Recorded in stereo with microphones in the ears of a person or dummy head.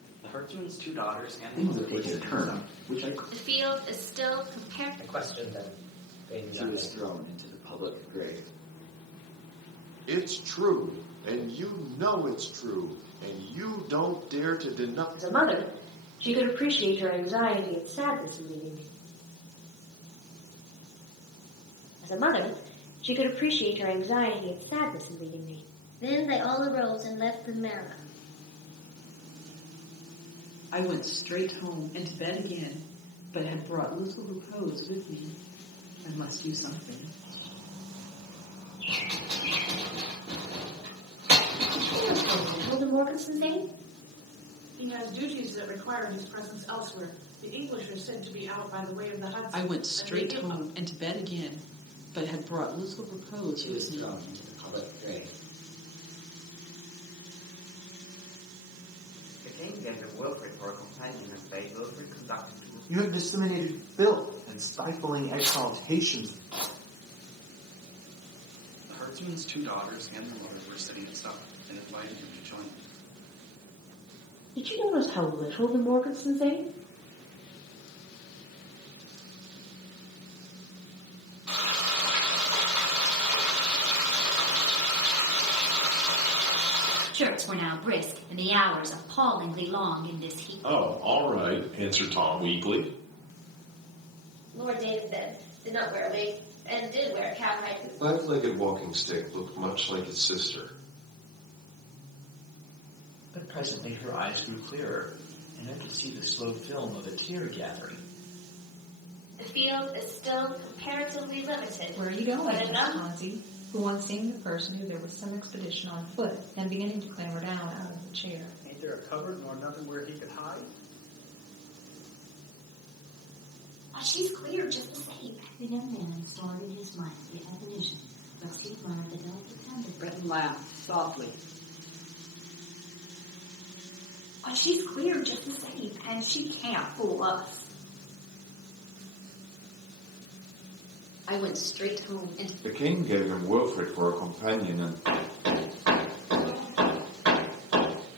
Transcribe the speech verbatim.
The herdsman's two daughters and the mother take a turn, which I... The field is still compared... I questioned them. He was thrown into the public grave. It's true, and you know it's true, and you don't dare to deny... As a mother, she could appreciate her anxiety and sadness in leaving. As a mother, she could appreciate her anxiety and sadness in leaving me. Then they all arose and left America. I went straight home and to bed again, but had brought little repose with me. I must do something. Hilda Morgan's name? He has duties that require his presence elsewhere. The English are said to be out by the way of the Hudson. I went straight home up. and to bed again, but had brought little repose with me. Thrown into the public grave. The king gave Wilfrid for a companion and bade Wilfrid conduct him to... You have disseminated filth and stifling exaltation. The herdsman's two daughters and the mother were sitting aside and invited him to join them. Did you notice how little the Morgansons ate? Shirts were now brisk, and the hours appallingly long in this heat. Oh, all right, answered Tom weakly. Lord David, then, did not wear a wig, and did wear a cowhide. Five-legged walking stick looked much like his sister. But presently her eyes grew clearer, and I could see the slow film of a tear gathering. The field is still comparatively limited. Where are you going, Miss Hansi? Who, on seeing the person, knew there was some expedition on foot, and beginning to clamber down out of the chair. Ain't there a cupboard nor nothing where he could hide? Why, she's clear just the same. The young man stored in his mind the admonition, thus he learned the delicate handle. Breton laughed softly. Why, she's clear just the same, and she can't fool us. I went straight home and... The king gave him Wilfrid for a companion and...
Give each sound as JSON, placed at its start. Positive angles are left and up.
{"t": 0.2, "sound": "a man speaking", "side_deg": 40, "distance_m": 0.7}
{"t": 1.6, "sound": "a man speaking", "side_deg": 10, "distance_m": 0.8}
{"t": 3.3, "sound": "a woman speaking", "side_deg": -75, "distance_m": 0.7}
{"t": 5.0, "sound": "a man speaking", "side_deg": 5, "distance_m": 1.7}
{"t": 6.5, "sound": "a man speaking", "side_deg": -15, "distance_m": 1.0}
{"t": 10.1, "sound": "a man speaking", "side_deg": -75, "distance_m": 0.6}
{"t": 15.2, "sound": "a woman speaking", "side_deg": -10, "distance_m": 1.1}
{"t": 22.0, "sound": "a woman speaking", "side_deg": 40, "distance_m": 0.6}
{"t": 26.0, "sound": "a woman speaking", "side_deg": 60, "distance_m": 0.5}
{"t": 30.7, "sound": "a woman speaking", "side_deg": 50, "distance_m": 0.9}
{"t": 37.2, "sound": "a bird", "side_deg": 10, "distance_m": 0.5}
{"t": 38.9, "sound": "a rattle", "side_deg": -35, "distance_m": 1.6}
{"t": 41.7, "sound": "a woman speaking", "side_deg": -55, "distance_m": 1.0}
{"t": 44.8, "sound": "a woman speaking", "side_deg": -55, "distance_m": 0.9}
{"t": 49.5, "sound": "a woman speaking", "side_deg": 0, "distance_m": 0.5}
{"t": 53.6, "sound": "a man speaking", "side_deg": -35, "distance_m": 1.1}
{"t": 59.5, "sound": "a man speaking", "side_deg": 20, "distance_m": 1.7}
{"t": 62.9, "sound": "a man speaking", "side_deg": -15, "distance_m": 0.6}
{"t": 65.4, "sound": "tearing paper", "side_deg": -5, "distance_m": 1.2}
{"t": 68.9, "sound": "a man speaking", "side_deg": -50, "distance_m": 0.6}
{"t": 74.6, "sound": "a woman speaking", "side_deg": 0, "distance_m": 0.6}
{"t": 81.5, "sound": "frying", "side_deg": -5, "distance_m": 1.6}
{"t": 87.1, "sound": "a woman speaking", "side_deg": -55, "distance_m": 0.6}
{"t": 90.6, "sound": "a man speaking", "side_deg": -25, "distance_m": 0.7}
{"t": 94.5, "sound": "a woman speaking", "side_deg": -35, "distance_m": 1.5}
{"t": 98.0, "sound": "a man speaking", "side_deg": -30, "distance_m": 1.1}
{"t": 103.3, "sound": "a man speaking", "side_deg": 20, "distance_m": 1.3}
{"t": 109.4, "sound": "a woman speaking", "side_deg": -20, "distance_m": 1.9}
{"t": 112.0, "sound": "a woman speaking", "side_deg": -30, "distance_m": 0.6}
{"t": 118.7, "sound": "a man speaking", "side_deg": 55, "distance_m": 0.7}
{"t": 123.9, "sound": "a woman speaking", "side_deg": -25, "distance_m": 1.7}
{"t": 125.6, "sound": "a woman speaking", "side_deg": 25, "distance_m": 1.3}
{"t": 130.0, "sound": "a man speaking", "side_deg": 50, "distance_m": 0.7}
{"t": 134.4, "sound": "a woman speaking", "side_deg": 35, "distance_m": 1.1}
{"t": 141.3, "sound": "a woman speaking", "side_deg": 20, "distance_m": 1.4}
{"t": 142.6, "sound": "a man speaking", "side_deg": -30, "distance_m": 0.5}
{"t": 145.1, "sound": "hammering", "side_deg": -80, "distance_m": 0.8}